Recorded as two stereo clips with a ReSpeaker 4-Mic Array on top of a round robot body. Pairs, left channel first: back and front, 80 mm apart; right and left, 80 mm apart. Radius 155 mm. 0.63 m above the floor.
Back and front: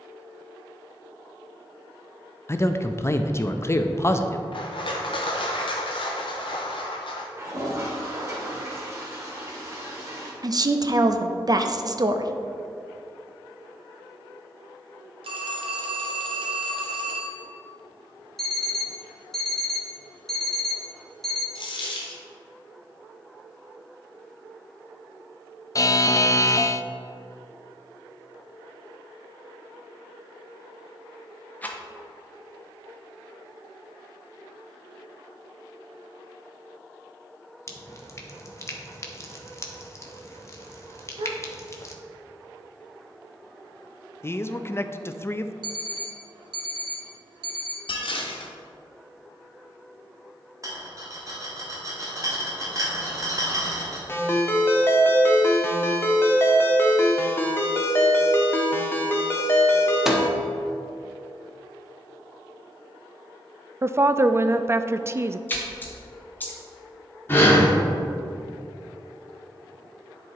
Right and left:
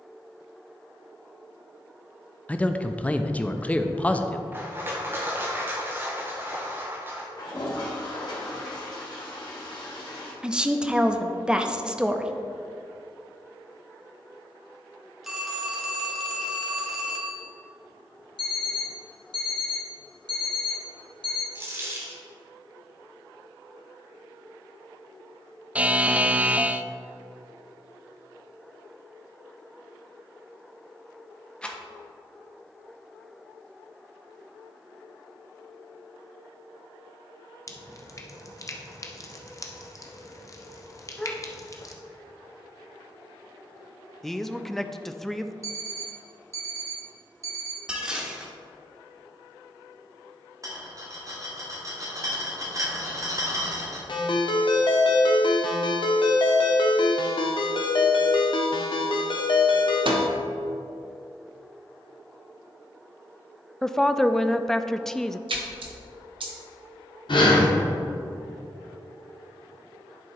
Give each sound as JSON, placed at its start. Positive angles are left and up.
{"t": 2.5, "sound": "a man speaking", "azimuth_deg": -150, "distance_m": 0.7}
{"t": 4.5, "sound": "crushing", "azimuth_deg": 155, "distance_m": 0.5}
{"t": 7.4, "sound": "a toilet flushing", "azimuth_deg": -55, "distance_m": 2.0}
{"t": 10.4, "sound": "a woman speaking", "azimuth_deg": 15, "distance_m": 0.8}
{"t": 15.2, "sound": "a phone ringing", "azimuth_deg": 0, "distance_m": 1.1}
{"t": 18.4, "sound": "an alarm clock", "azimuth_deg": -90, "distance_m": 1.5}
{"t": 21.6, "sound": "a dropped coin", "azimuth_deg": 150, "distance_m": 1.2}
{"t": 25.8, "sound": "a buzzer", "azimuth_deg": 160, "distance_m": 0.5}
{"t": 31.6, "sound": "a rattle", "azimuth_deg": -150, "distance_m": 1.1}
{"t": 37.7, "sound": "dripping", "azimuth_deg": -130, "distance_m": 1.1}
{"t": 41.2, "sound": "a gasp", "azimuth_deg": -10, "distance_m": 0.5}
{"t": 44.2, "sound": "a man speaking", "azimuth_deg": -175, "distance_m": 0.6}
{"t": 45.6, "sound": "an alarm clock", "azimuth_deg": 35, "distance_m": 0.5}
{"t": 47.9, "sound": "dishes clattering", "azimuth_deg": 170, "distance_m": 1.1}
{"t": 50.6, "sound": "a rattle", "azimuth_deg": 45, "distance_m": 2.0}
{"t": 54.1, "sound": "a ringtone", "azimuth_deg": -115, "distance_m": 0.8}
{"t": 60.0, "sound": "a microwave", "azimuth_deg": 85, "distance_m": 1.0}
{"t": 63.8, "sound": "a woman speaking", "azimuth_deg": -10, "distance_m": 0.5}
{"t": 65.5, "sound": "a splash", "azimuth_deg": 110, "distance_m": 0.6}
{"t": 67.3, "sound": "breathing", "azimuth_deg": -115, "distance_m": 1.2}